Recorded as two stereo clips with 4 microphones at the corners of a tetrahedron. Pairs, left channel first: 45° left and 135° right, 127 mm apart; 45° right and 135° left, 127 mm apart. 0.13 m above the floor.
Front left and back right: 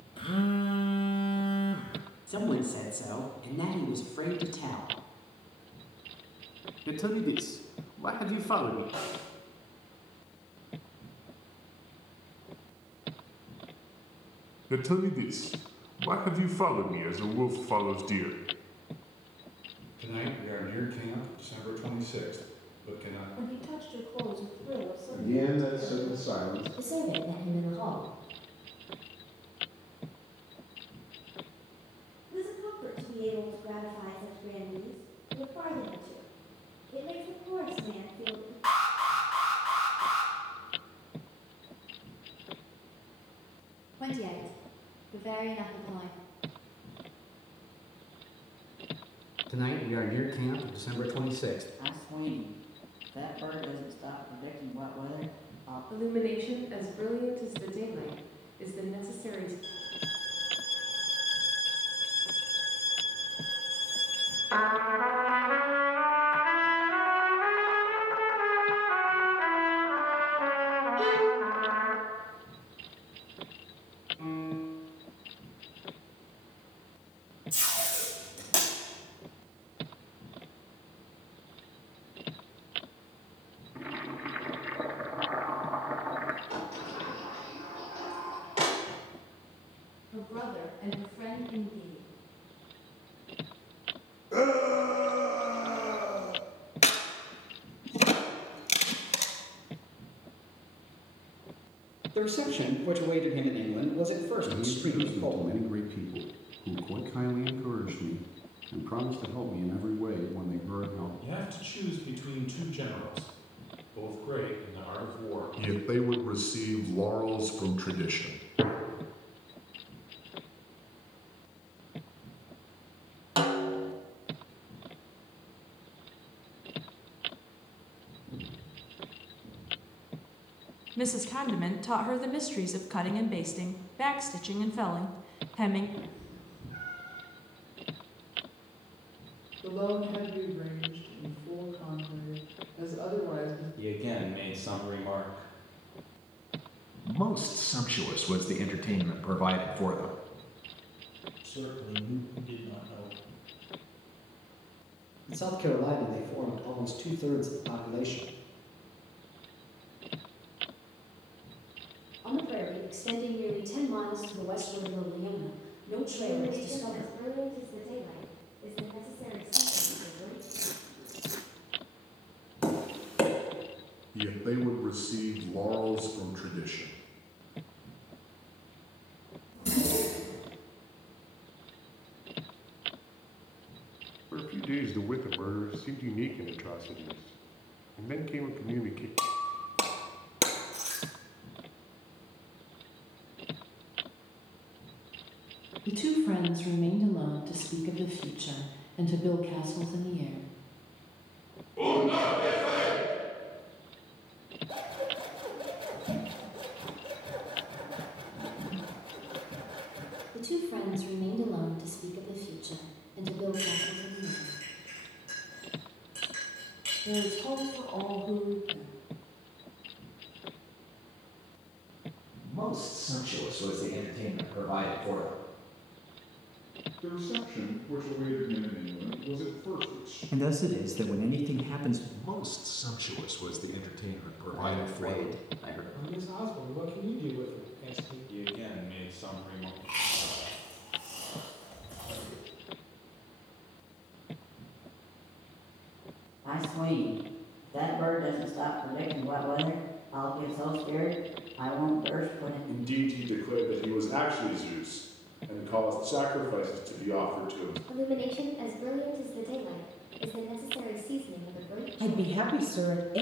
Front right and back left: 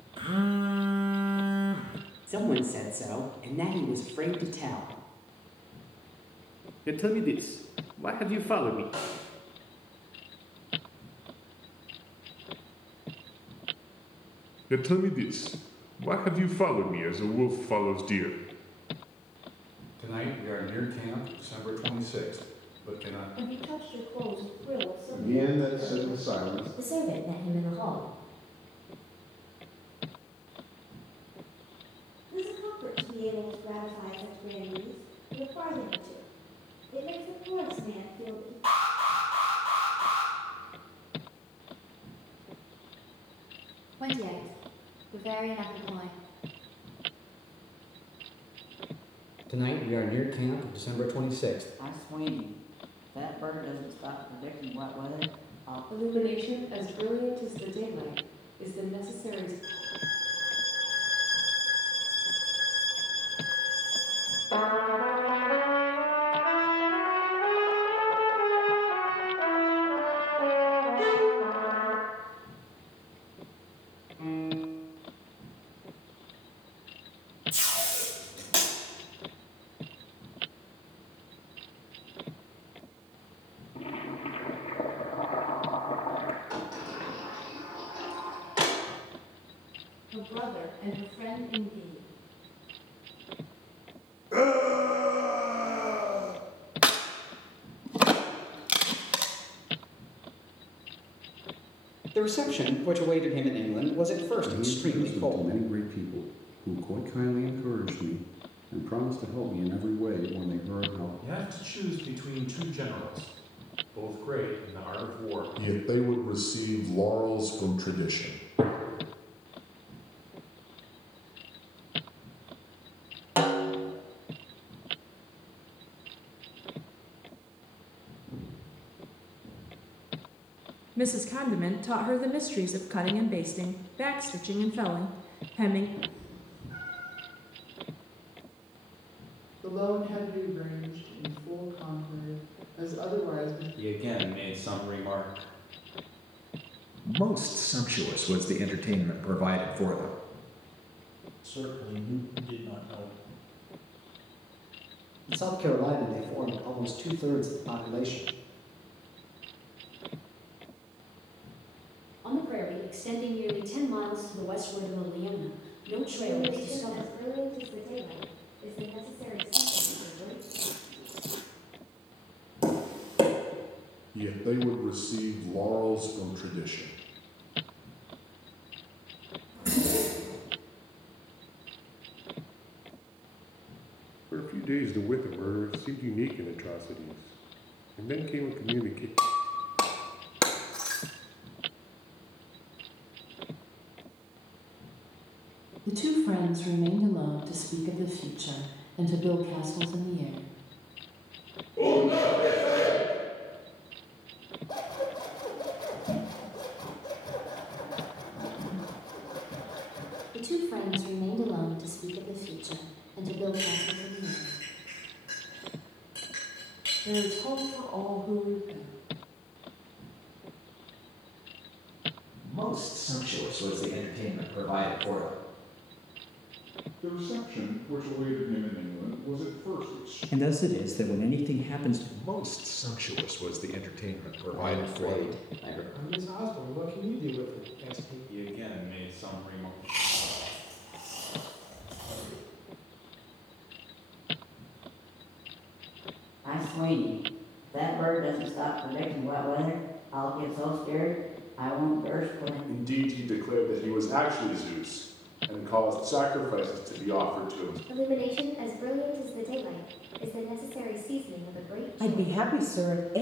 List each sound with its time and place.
0.2 s a phone buzzing: 90° left, 1.3 m
2.3 s a woman speaking: 70° left, 2 m
6.9 s a man speaking: 20° left, 1.2 m
8.9 s a snare drum: 170° right, 5 m
14.7 s a man speaking: 115° right, 1.2 m
20.0 s a man speaking: 160° right, 4 m
23.4 s a woman speaking: 135° left, 6.5 m
25.1 s a man speaking: 100° left, 3 m
26.8 s a woman speaking: 165° left, 4.5 m
32.3 s a woman speaking: 175° left, 5 m
38.6 s an alarm: 135° left, 4 m
44.0 s a woman speaking: 115° left, 3.5 m
49.5 s a man speaking: 5° right, 1.3 m
51.8 s a man speaking: 175° left, 3 m
55.9 s a woman speaking: 150° left, 3 m
59.6 s a violin: 70° left, 2.5 m
64.5 s a trumpet: 65° right, 2 m
71.0 s a violin: 155° right, 1.9 m
74.2 s a piano: 160° left, 3.5 m
77.5 s tape being pulled: straight behind, 7 m
83.8 s boiling: 60° right, 1.2 m
86.5 s a sliding door: 170° right, 4.5 m
90.1 s a woman speaking: 135° left, 6.5 m
94.3 s a shout: 105° left, 4 m
96.8 s a crack: 55° left, 1.0 m
102.2 s a man speaking: 135° right, 2.5 m
104.5 s a man speaking: 170° left, 1.4 m
111.2 s a man speaking: 85° left, 4.5 m
115.6 s a man speaking: 25° right, 1.5 m
118.6 s a gunshot: 170° left, 2 m
123.4 s a snare drum: 160° right, 2.0 m
128.3 s breathing: 165° right, 3 m
131.0 s a woman speaking: 125° left, 1.1 m
136.0 s a cat meowing: 170° right, 6 m
139.6 s a woman speaking: 170° right, 4.5 m
143.8 s a man speaking: 165° left, 3.5 m
147.1 s a man speaking: 100° left, 1.2 m
151.4 s a man speaking: 70° left, 3 m
155.3 s a man speaking: 100° left, 3.5 m
162.2 s a woman speaking: 160° left, 6 m
166.2 s a woman speaking: 170° left, 4.5 m
169.5 s chewing: 165° left, 0.9 m
172.6 s tapping: 125° left, 2 m
174.1 s a man speaking: 160° left, 1.9 m
179.6 s a zipper: 75° left, 5 m
184.3 s a man speaking: 25° right, 1.3 m
189.2 s breaking glass: 130° right, 1.7 m
195.9 s a woman speaking: 125° left, 3.5 m
201.8 s a shout: 30° right, 1.7 m
204.7 s scissors: 95° right, 1.9 m
210.3 s a woman speaking: 160° right, 3.5 m
213.5 s a clink: 175° right, 6.5 m
217.1 s a woman speaking: 120° left, 4.5 m
222.4 s a man speaking: 165° left, 4 m
227.0 s a man speaking: 135° left, 3 m
230.3 s a man speaking: 90° right, 1.4 m
232.1 s a man speaking: 25° left, 1.5 m
234.5 s a man speaking: 20° right, 1.2 m
235.9 s a man speaking: 170° right, 5 m
238.3 s a man speaking: 140° left, 4.5 m
239.8 s chewing: 125° left, 6 m
246.4 s a man speaking: 175° right, 6 m
252.7 s a man speaking: 165° right, 3.5 m
257.9 s a woman speaking: straight behind, 6 m
262.0 s a woman speaking: 165° right, 2 m